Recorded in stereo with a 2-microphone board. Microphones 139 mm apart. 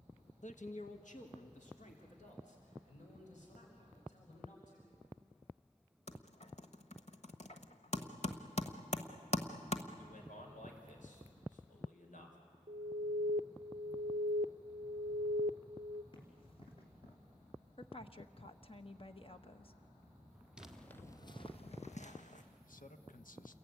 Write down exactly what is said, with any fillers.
Thirteen-year-old children with the strength of adults, and no one to slap them or tell them not to. It went on like this, slowly enough. Kirkpatrick caught Tiny by the elbows. Set him consistent.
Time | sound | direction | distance
0.4 | a man speaking | 65° left (ahead or behind) | 0.9 m
6.1 | typing on a keyboard | 55° left (ahead or behind) | 1.3 m
10.0 | a man speaking | 75° left (ahead or behind) | 5 m
12.7 | an alarm | 65° right (ahead or behind) | 0.6 m
16.1 | running footsteps | 40° left (ahead or behind) | 3.5 m
17.8 | a woman speaking | 45° left (ahead or behind) | 1.2 m
20.6 | footsteps | 5° right (ahead or behind) | 1.5 m
22.6 | a man speaking | 90° left | 1.2 m